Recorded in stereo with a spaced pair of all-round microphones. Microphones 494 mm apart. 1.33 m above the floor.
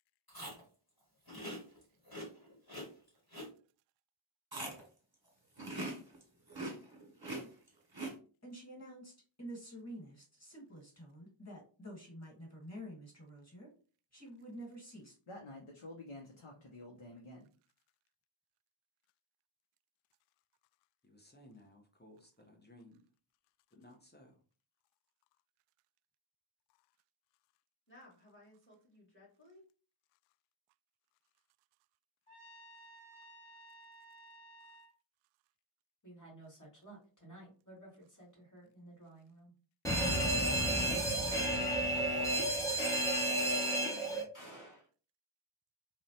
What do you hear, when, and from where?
0.3 s chewing: 40° left (ahead or behind), 1.5 m
4.5 s chewing: 45° right (ahead or behind), 1.2 m
8.4 s a woman speaking: 30° left (ahead or behind), 1.1 m
15.3 s a man speaking: 65° left (ahead or behind), 0.6 m
21.0 s a man speaking: 20° left (ahead or behind), 0.6 m
27.9 s a woman speaking: 20° left (ahead or behind), 1.4 m
32.3 s a trumpet: 15° left (ahead or behind), 1.7 m
36.0 s a woman speaking: 35° left (ahead or behind), 1.5 m
39.9 s a fire alarm: 5° left (ahead or behind), 0.7 m
44.3 s a gunshot: 35° left (ahead or behind), 1.6 m